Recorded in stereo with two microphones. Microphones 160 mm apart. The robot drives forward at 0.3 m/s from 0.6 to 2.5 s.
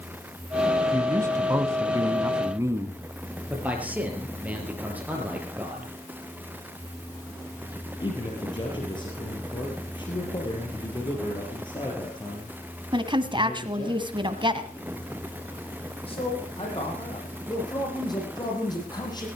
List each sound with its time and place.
0.9 s a man speaking: 20° right (ahead or behind), 1.4 m; by 3.0 s 15° right (ahead or behind), 1.6 m
3.5 s a man speaking: 10° right (ahead or behind), 5.5 m
8.0 s a man speaking: 30° left (ahead or behind), 4.5 m
12.9 s a woman speaking: 30° right (ahead or behind), 1.6 m
16.1 s a man speaking: 35° left (ahead or behind), 8.5 m
17.5 s a man speaking: 25° left (ahead or behind), 9.5 m